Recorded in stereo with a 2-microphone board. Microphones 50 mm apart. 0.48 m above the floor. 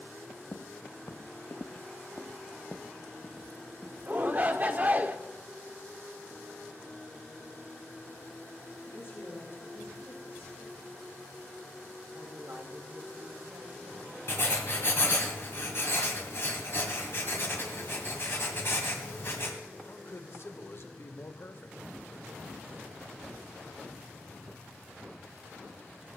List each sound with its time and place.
0.5 s footsteps: 55° left (ahead or behind), 1.3 m; by 3.9 s 15° right (ahead or behind), 2.0 m
4.1 s a shout: 35° right (ahead or behind), 1.0 m
8.8 s a woman speaking: 55° left (ahead or behind), 5 m
12.1 s a woman speaking: 55° right (ahead or behind), 6 m
14.3 s writing: 55° left (ahead or behind), 2 m
19.9 s a man speaking: 55° left (ahead or behind), 1.2 m